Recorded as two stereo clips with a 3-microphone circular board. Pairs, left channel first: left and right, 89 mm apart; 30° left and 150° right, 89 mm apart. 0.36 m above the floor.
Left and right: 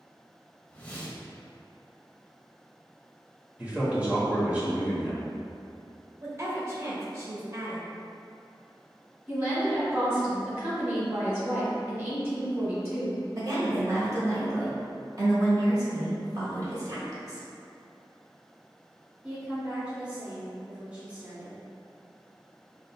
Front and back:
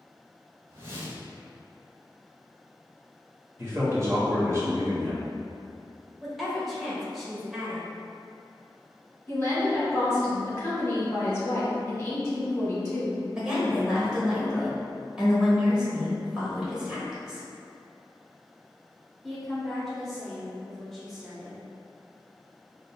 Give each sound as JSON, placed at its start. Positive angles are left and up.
{"t": 0.7, "sound": "a whoosh", "azimuth_deg": 160, "distance_m": 0.8}
{"t": 3.6, "sound": "a man speaking", "azimuth_deg": -155, "distance_m": 1.1}
{"t": 6.2, "sound": "a woman speaking", "azimuth_deg": -60, "distance_m": 1.0}
{"t": 9.3, "sound": "a woman speaking", "azimuth_deg": -30, "distance_m": 1.8}
{"t": 13.4, "sound": "a woman speaking", "azimuth_deg": -70, "distance_m": 1.2}
{"t": 19.2, "sound": "a woman speaking", "azimuth_deg": -55, "distance_m": 0.9}